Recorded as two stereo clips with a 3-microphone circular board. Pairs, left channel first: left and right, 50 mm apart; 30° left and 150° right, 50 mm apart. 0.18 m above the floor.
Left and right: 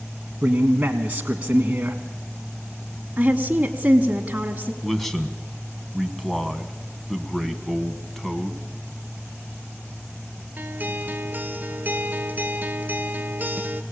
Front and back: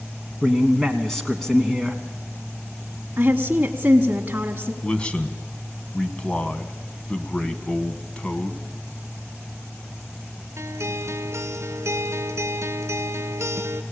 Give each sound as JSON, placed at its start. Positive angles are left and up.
{"t": 0.4, "sound": "a man speaking", "azimuth_deg": -50, "distance_m": 1.2}
{"t": 3.2, "sound": "a woman speaking", "azimuth_deg": -130, "distance_m": 1.2}
{"t": 4.8, "sound": "a man speaking", "azimuth_deg": 10, "distance_m": 1.4}
{"t": 10.6, "sound": "a guitar", "azimuth_deg": -140, "distance_m": 1.1}